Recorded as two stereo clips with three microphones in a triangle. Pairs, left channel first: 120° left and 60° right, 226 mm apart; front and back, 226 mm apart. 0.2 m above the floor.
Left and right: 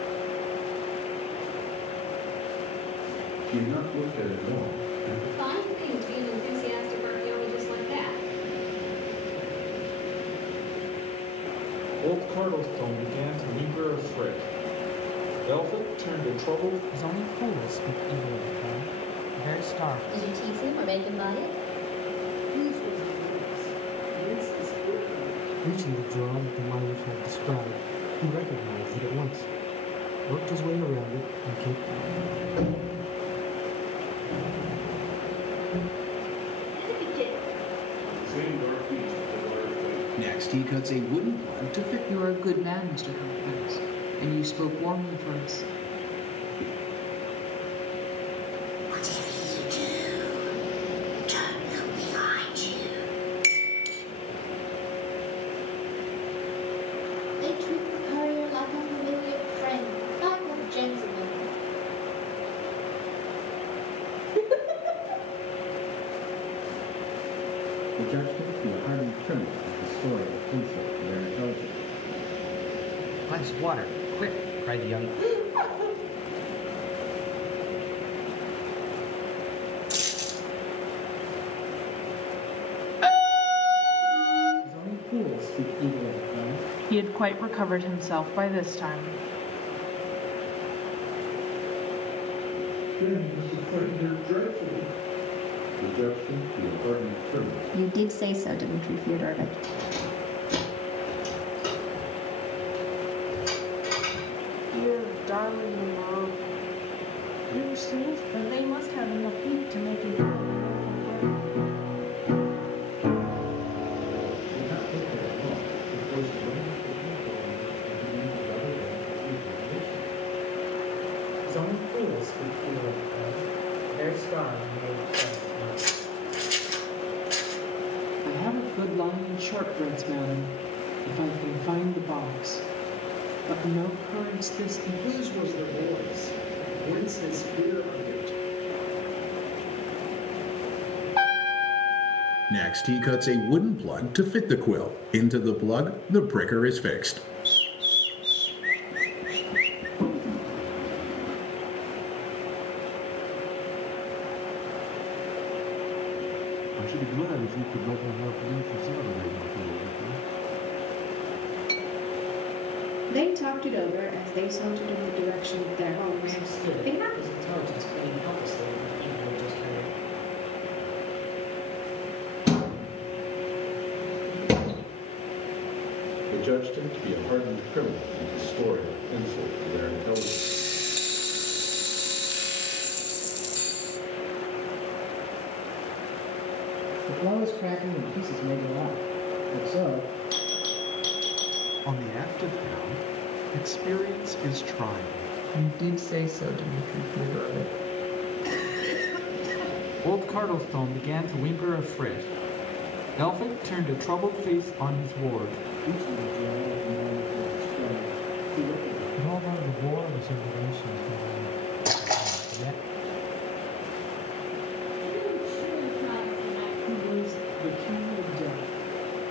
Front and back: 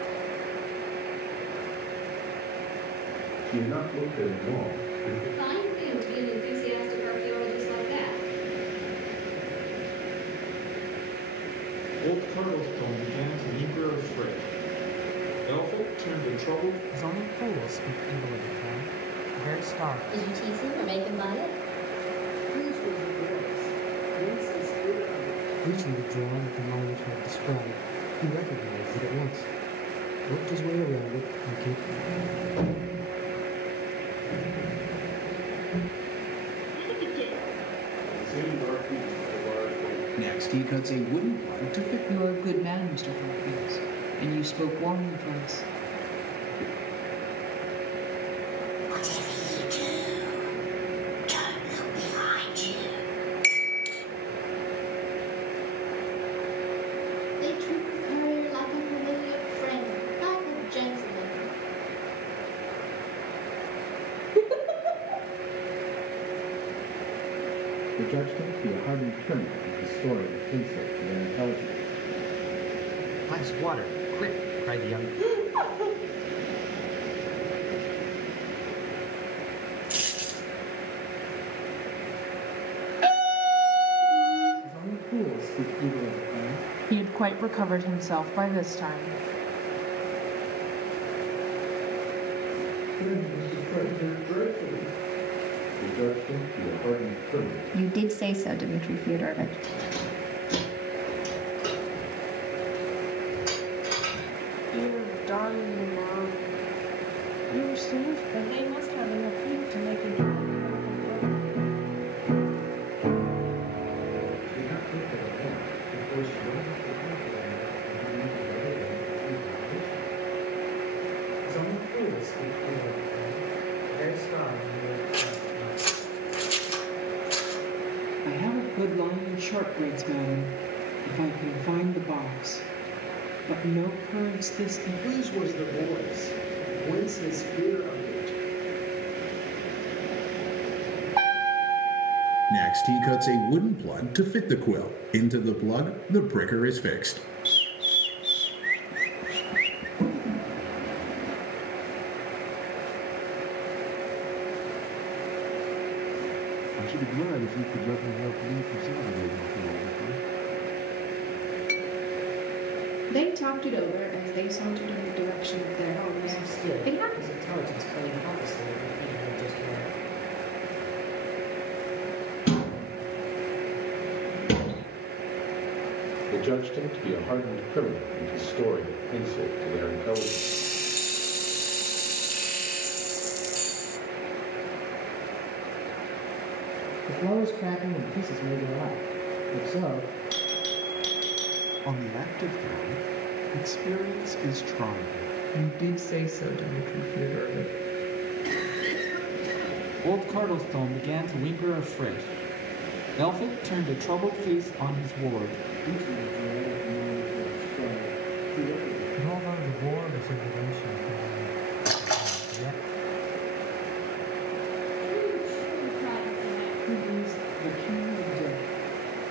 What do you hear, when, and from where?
3.5 s a man speaking: 80° right, 3.5 m
5.4 s a woman speaking: 5° right, 4.5 m
12.0 s a man speaking: 10° right, 5 m
16.9 s a man speaking: 135° left, 1.0 m
20.1 s a woman speaking: 110° right, 7 m
22.5 s a woman speaking: 70° right, 6 m
25.6 s a man speaking: 15° left, 1.5 m
31.8 s a sliding door: 55° right, 8.5 m
36.8 s a woman speaking: 10° right, 4.5 m
38.1 s a man speaking: 70° right, 7.5 m
40.2 s a man speaking: 20° right, 1.7 m
42.1 s a woman speaking: 130° right, 2.5 m
46.6 s a zipper: 75° right, 8 m
48.9 s whispering: 60° right, 8.5 m
53.4 s a chime: 40° right, 1.0 m
57.4 s a woman speaking: 20° right, 7 m
64.3 s a giggle: 115° right, 4 m
68.0 s a man speaking: 55° right, 2.5 m
73.3 s a man speaking: 50° left, 1.0 m
75.2 s laughter: 100° right, 4.5 m
79.9 s a dropped coin: 95° right, 2 m
83.0 s a scream: 155° right, 2 m
84.6 s a man speaking: 65° right, 3 m
86.9 s a woman speaking: 135° right, 1.0 m
93.0 s a man speaking: 35° right, 5.5 m
95.8 s a man speaking: 40° right, 5.5 m
97.7 s a woman speaking: 100° right, 1.1 m
99.6 s keys jangling: 35° right, 7 m
104.7 s a woman speaking: 10° right, 1.2 m
108.3 s a woman speaking: 175° left, 1.7 m
110.2 s a piano: 120° right, 3 m
114.5 s a man speaking: 5° left, 3 m
121.5 s a man speaking: 5° right, 9.5 m
125.1 s scissors: 65° right, 3 m
128.2 s a woman speaking: 130° right, 4 m
135.0 s a woman speaking: 55° right, 6 m
141.2 s a trumpet: 115° right, 1.7 m
142.5 s a man speaking: 30° left, 2.5 m
147.4 s a bird: 30° right, 1.4 m
150.0 s a toilet flushing: 145° right, 0.7 m
156.8 s a man speaking: 10° right, 1.0 m
161.7 s a clink: 175° right, 1.6 m
163.1 s a woman speaking: 30° right, 4.5 m
166.2 s a man speaking: 75° right, 5 m
172.5 s a door slam: 15° left, 4.5 m
176.3 s a man speaking: 65° right, 6 m
180.2 s keys jangling: 40° right, 1.5 m
187.1 s a man speaking: 110° right, 2.5 m
190.3 s a bell: 10° right, 8.5 m
191.8 s a man speaking: 140° right, 1.2 m
195.5 s a woman speaking: 10° left, 2.5 m
198.4 s a cough: 170° right, 4.5 m
200.0 s a man speaking: 165° right, 1.2 m
205.8 s a man speaking: 45° right, 4 m
209.2 s a man speaking: 135° left, 1.3 m
211.8 s a splash: 5° right, 2.5 m
215.0 s a woman speaking: 50° right, 4.5 m
216.9 s a woman speaking: 30° right, 6 m